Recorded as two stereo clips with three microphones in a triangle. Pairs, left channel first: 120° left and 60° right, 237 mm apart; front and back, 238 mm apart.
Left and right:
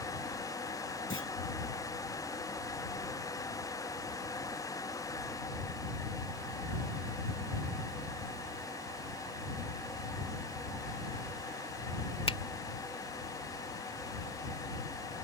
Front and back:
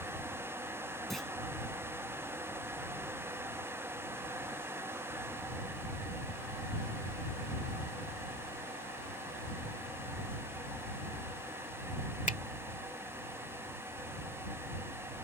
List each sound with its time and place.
1.1 s a clunk: 90° left
12.3 s a finger snap: 55° left